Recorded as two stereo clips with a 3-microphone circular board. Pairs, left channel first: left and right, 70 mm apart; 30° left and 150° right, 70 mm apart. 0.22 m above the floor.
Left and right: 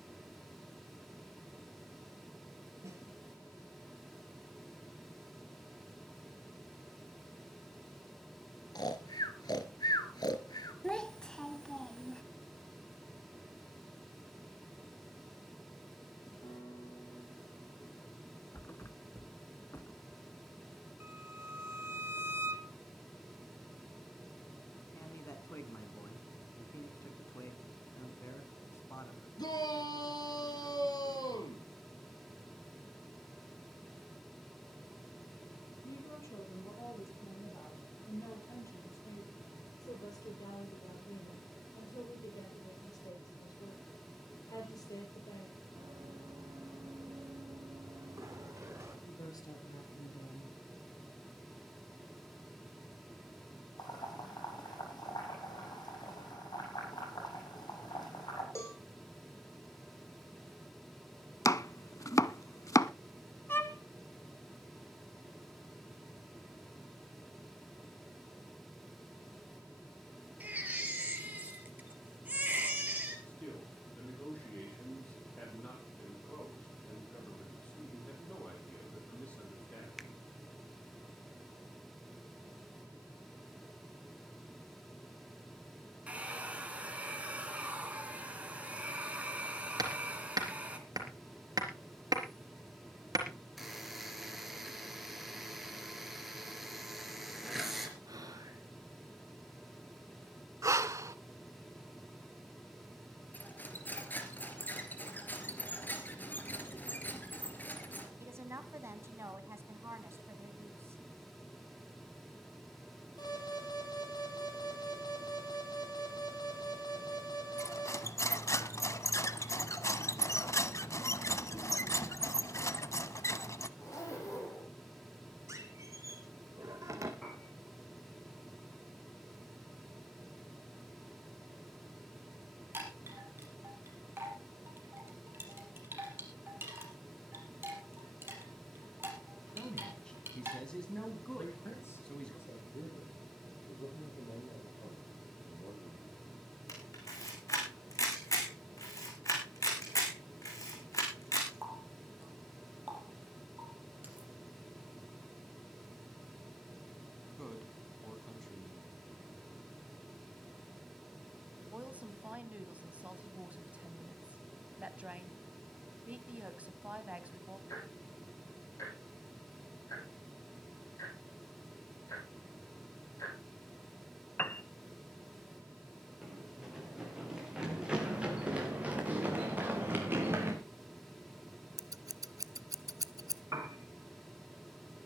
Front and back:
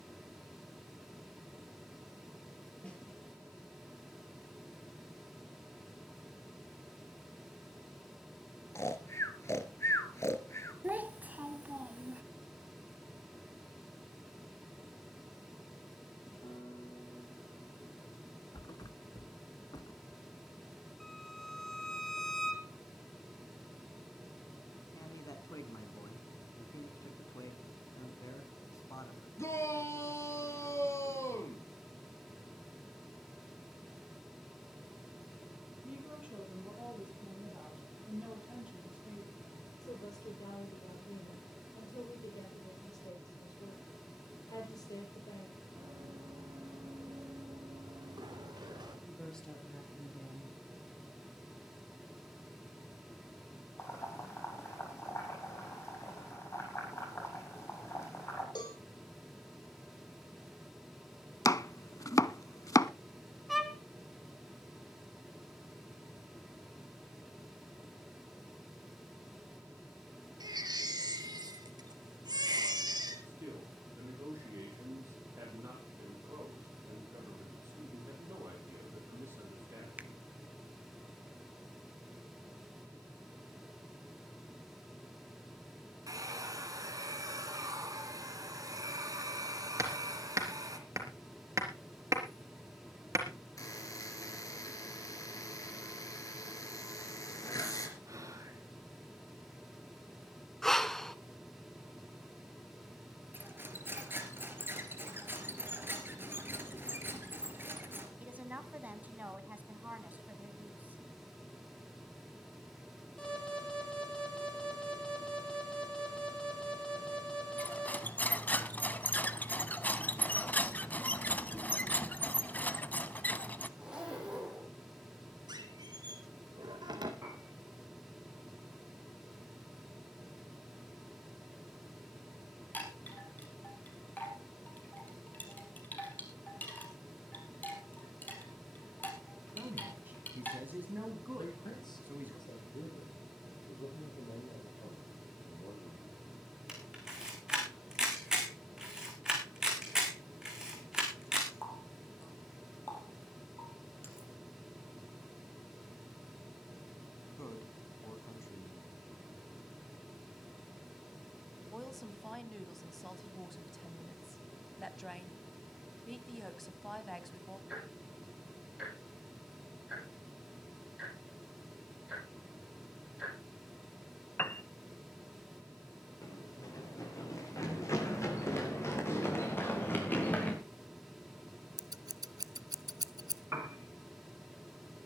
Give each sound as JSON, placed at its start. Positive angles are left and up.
{"t": 2.8, "sound": "a snare drum", "azimuth_deg": -45, "distance_m": 4.0}
{"t": 8.8, "sound": "snoring", "azimuth_deg": 80, "distance_m": 1.2}
{"t": 10.8, "sound": "a child speaking", "azimuth_deg": 165, "distance_m": 0.7}
{"t": 16.4, "sound": "a piano", "azimuth_deg": 65, "distance_m": 4.5}
{"t": 18.5, "sound": "a thud", "azimuth_deg": 35, "distance_m": 0.7}
{"t": 21.0, "sound": "a violin", "azimuth_deg": -50, "distance_m": 1.2}
{"t": 24.9, "sound": "a man speaking", "azimuth_deg": 50, "distance_m": 1.9}
{"t": 29.4, "sound": "a shout", "azimuth_deg": 80, "distance_m": 3.0}
{"t": 35.8, "sound": "a woman speaking", "azimuth_deg": 135, "distance_m": 6.5}
{"t": 39.8, "sound": "a woman speaking", "azimuth_deg": 60, "distance_m": 6.0}
{"t": 45.8, "sound": "running footsteps", "azimuth_deg": -110, "distance_m": 3.5}
{"t": 49.1, "sound": "a woman speaking", "azimuth_deg": 110, "distance_m": 4.0}
{"t": 53.8, "sound": "boiling", "azimuth_deg": 80, "distance_m": 6.5}
{"t": 58.5, "sound": "a cowbell", "azimuth_deg": 40, "distance_m": 5.0}
{"t": 61.5, "sound": "chopping", "azimuth_deg": 60, "distance_m": 0.5}
{"t": 63.5, "sound": "a violin", "azimuth_deg": 120, "distance_m": 1.4}
{"t": 70.4, "sound": "a baby crying", "azimuth_deg": -160, "distance_m": 3.0}
{"t": 73.3, "sound": "a man speaking", "azimuth_deg": 155, "distance_m": 7.5}
{"t": 80.0, "sound": "a finger snap", "azimuth_deg": 180, "distance_m": 0.8}
{"t": 86.1, "sound": "a hair dryer", "azimuth_deg": -160, "distance_m": 2.5}
{"t": 89.8, "sound": "hammering", "azimuth_deg": -110, "distance_m": 4.0}
{"t": 93.6, "sound": "a buzzer", "azimuth_deg": -5, "distance_m": 4.0}
{"t": 98.0, "sound": "whispering", "azimuth_deg": -115, "distance_m": 3.0}
{"t": 100.6, "sound": "breathing", "azimuth_deg": -55, "distance_m": 0.5}
{"t": 103.3, "sound": "cutlery clinking", "azimuth_deg": 150, "distance_m": 2.5}
{"t": 108.2, "sound": "a woman speaking", "azimuth_deg": -100, "distance_m": 1.2}
{"t": 113.2, "sound": "an alarm", "azimuth_deg": 110, "distance_m": 6.0}
{"t": 117.6, "sound": "cutlery clinking", "azimuth_deg": 85, "distance_m": 0.8}
{"t": 123.8, "sound": "a zipper", "azimuth_deg": 135, "distance_m": 5.0}
{"t": 125.5, "sound": "a squeak", "azimuth_deg": -135, "distance_m": 2.0}
{"t": 127.2, "sound": "a piano", "azimuth_deg": 170, "distance_m": 8.5}
{"t": 132.7, "sound": "a chime", "azimuth_deg": -35, "distance_m": 4.0}
{"t": 139.6, "sound": "a man speaking", "azimuth_deg": 160, "distance_m": 2.0}
{"t": 141.4, "sound": "a man speaking", "azimuth_deg": 35, "distance_m": 6.5}
{"t": 142.7, "sound": "a man speaking", "azimuth_deg": 45, "distance_m": 5.5}
{"t": 146.7, "sound": "a camera shutter", "azimuth_deg": 130, "distance_m": 5.0}
{"t": 151.6, "sound": "a running tap", "azimuth_deg": -25, "distance_m": 4.5}
{"t": 157.4, "sound": "a man speaking", "azimuth_deg": 5, "distance_m": 1.4}
{"t": 161.7, "sound": "a woman speaking", "azimuth_deg": -55, "distance_m": 1.1}
{"t": 167.7, "sound": "ticking", "azimuth_deg": 135, "distance_m": 9.0}
{"t": 174.4, "sound": "a piano", "azimuth_deg": 55, "distance_m": 0.8}
{"t": 176.2, "sound": "running footsteps", "azimuth_deg": -5, "distance_m": 7.0}
{"t": 181.8, "sound": "scissors", "azimuth_deg": -125, "distance_m": 0.5}
{"t": 183.5, "sound": "a piano", "azimuth_deg": -110, "distance_m": 3.0}